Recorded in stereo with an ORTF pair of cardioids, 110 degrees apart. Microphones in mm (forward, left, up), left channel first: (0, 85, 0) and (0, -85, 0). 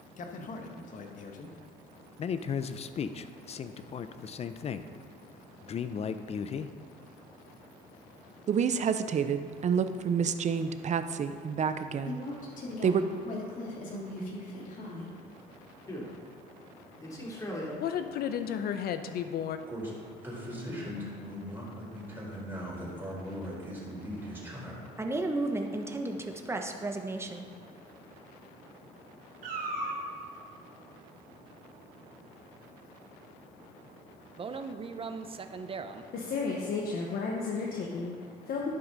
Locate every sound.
0.2 s a man speaking: 45° left, 1.6 m
2.2 s a man speaking: 40° left, 0.6 m
8.5 s a woman speaking: 40° right, 0.7 m
12.1 s a woman speaking: 50° left, 3 m
15.9 s a man speaking: 20° left, 3 m
17.8 s a woman speaking: 65° left, 0.8 m
19.7 s a man speaking: 10° right, 4.5 m
25.0 s a woman speaking: 15° right, 1.1 m
29.4 s a cat meowing: 55° right, 3 m
34.4 s a man speaking: 30° right, 0.8 m
36.1 s a woman speaking: 60° left, 1.5 m